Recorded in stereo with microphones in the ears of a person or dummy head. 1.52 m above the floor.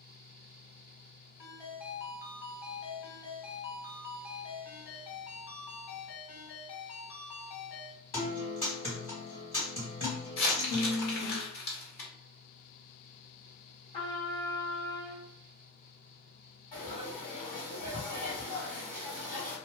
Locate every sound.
1.4 s a ringtone: 10° left (ahead or behind), 1.8 m
8.1 s a guitar: 15° left (ahead or behind), 1.5 m
10.4 s crumpling: 60° left (ahead or behind), 1.1 m
13.9 s a trumpet: 25° left (ahead or behind), 1.4 m
16.7 s frying: 20° left (ahead or behind), 1.6 m